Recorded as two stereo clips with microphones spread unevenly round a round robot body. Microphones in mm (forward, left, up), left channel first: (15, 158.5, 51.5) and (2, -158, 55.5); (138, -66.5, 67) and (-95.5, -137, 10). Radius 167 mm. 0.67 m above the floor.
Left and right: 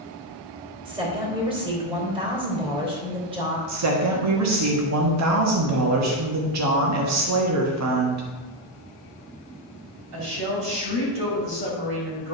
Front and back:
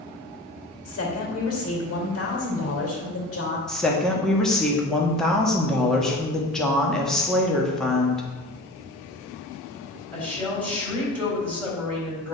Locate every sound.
0.8 s a woman speaking: 15° right, 3 m
3.7 s a woman speaking: 85° right, 1.4 m
10.1 s a woman speaking: 70° right, 4.5 m